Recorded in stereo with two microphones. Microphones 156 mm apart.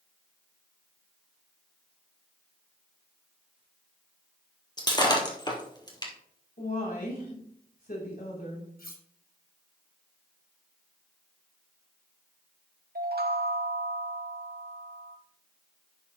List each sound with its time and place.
4.8 s breaking glass: 25° left (ahead or behind), 2 m
6.6 s a woman speaking: 70° left (ahead or behind), 3 m
8.8 s cutlery clinking: 70° left (ahead or behind), 1.6 m
12.9 s a chime: 85° right, 0.7 m